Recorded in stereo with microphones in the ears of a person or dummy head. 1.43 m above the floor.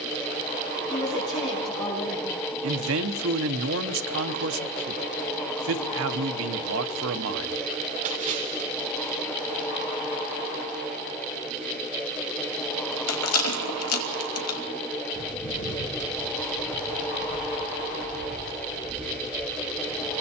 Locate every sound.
0.9 s a woman speaking: 30° left (ahead or behind), 9.5 m
2.6 s a man speaking: 65° right (ahead or behind), 1.0 m
8.1 s a splash: 45° right (ahead or behind), 2 m
13.1 s a rattle: 85° left, 2.5 m
15.1 s footsteps: 50° left (ahead or behind), 6.5 m